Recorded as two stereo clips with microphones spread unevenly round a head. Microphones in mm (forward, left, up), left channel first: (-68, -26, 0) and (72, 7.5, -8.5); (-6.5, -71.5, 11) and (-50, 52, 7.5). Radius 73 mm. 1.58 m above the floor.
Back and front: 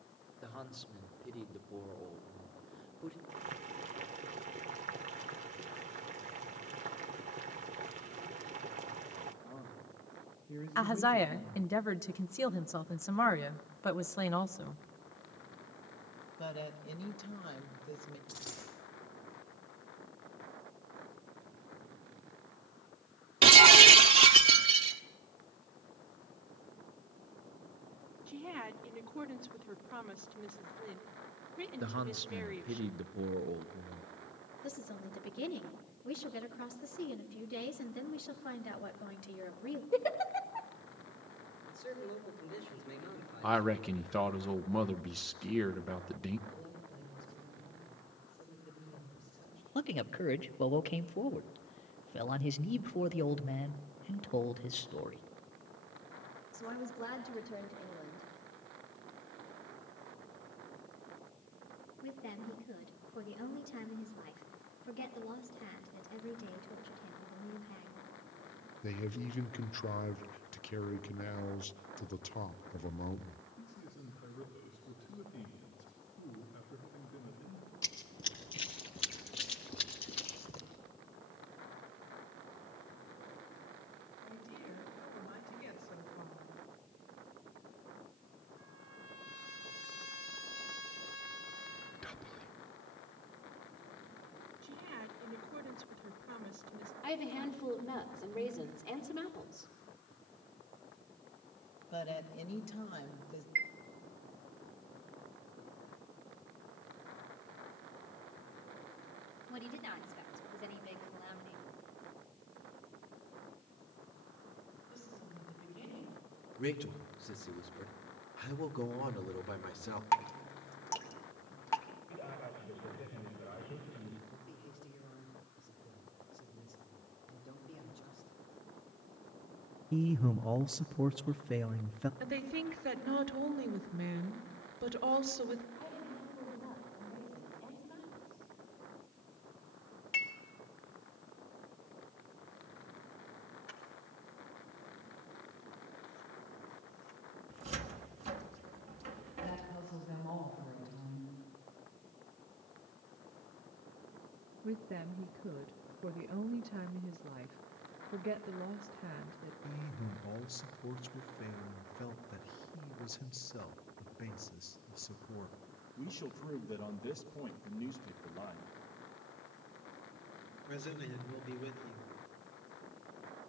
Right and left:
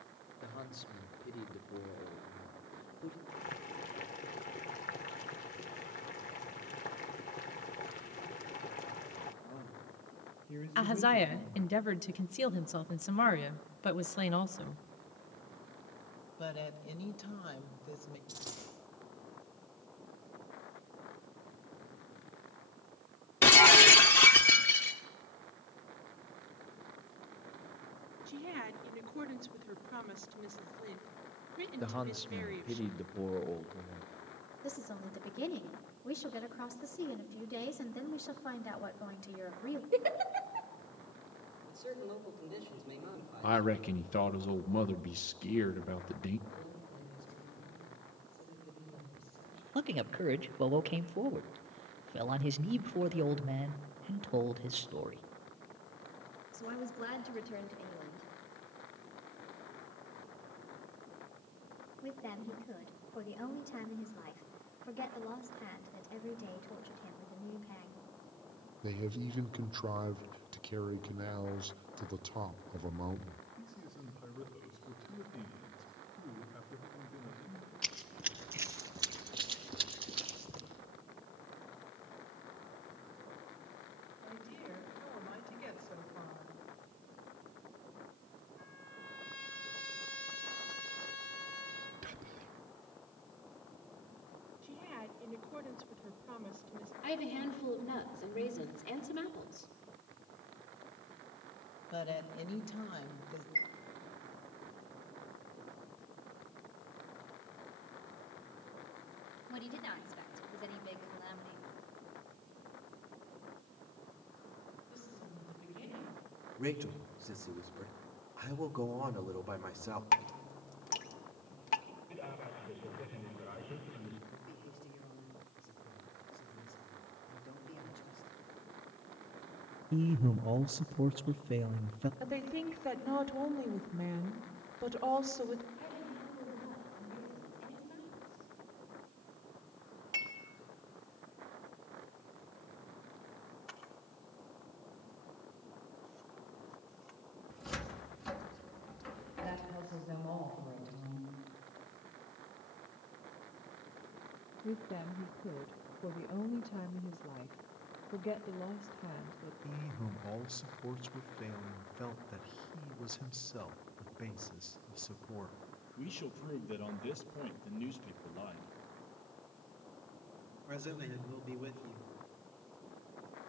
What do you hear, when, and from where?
0.4 s a man speaking: 80° right, 1.6 m
3.3 s boiling: 30° right, 1.1 m
9.4 s a man speaking: 100° right, 1.7 m
10.8 s a woman speaking: 95° right, 0.9 m
16.4 s a woman speaking: 115° right, 1.9 m
18.3 s a dropped coin: 170° left, 8.5 m
23.4 s breaking glass: 10° right, 1.3 m
28.3 s a woman speaking: 95° left, 1.2 m
31.8 s a man speaking: 20° left, 0.8 m
34.6 s a woman speaking: 140° right, 3 m
39.9 s a giggle: 125° left, 1.9 m
41.7 s a man speaking: 165° left, 7 m
43.4 s a man speaking: 80° right, 0.9 m
46.5 s a woman speaking: 115° right, 8 m
49.8 s a man speaking: 145° left, 0.9 m
56.5 s a woman speaking: 100° right, 2 m
62.0 s a woman speaking: 140° right, 3 m
68.8 s a man speaking: 160° left, 0.7 m
73.6 s a man speaking: 165° right, 3 m
77.8 s running footsteps: 145° right, 1.7 m; by 80.7 s 150° left, 3.5 m
84.2 s a woman speaking: 155° right, 7.5 m
88.6 s a trumpet: 150° right, 6 m
92.0 s whispering: 110° left, 0.7 m
94.6 s a woman speaking: 30° left, 1.6 m
97.0 s a woman speaking: 100° right, 3.5 m
101.9 s a woman speaking: 120° right, 2.5 m
103.5 s a chime: straight ahead, 1.2 m
109.5 s a woman speaking: 125° right, 4 m
114.9 s a woman speaking: 120° right, 9.5 m
116.6 s a man speaking: straight behind, 2.5 m
120.1 s dripping: 90° right, 1.3 m
122.1 s a man speaking: 160° right, 6 m
124.3 s a man speaking: 115° right, 5.5 m
129.9 s a man speaking: 105° left, 0.6 m
132.2 s a woman speaking: 40° left, 1.6 m
135.8 s a woman speaking: 100° right, 6 m
140.1 s dishes clattering: 170° left, 3 m
143.7 s a camera shutter: 160° right, 4 m
147.5 s a cupboard door: 15° left, 1.1 m
149.4 s a woman speaking: 170° right, 6.5 m
154.6 s a woman speaking: 10° right, 0.7 m
159.6 s a man speaking: 150° right, 1.2 m
166.0 s a man speaking: 100° right, 1.4 m
170.7 s a man speaking: straight behind, 3.5 m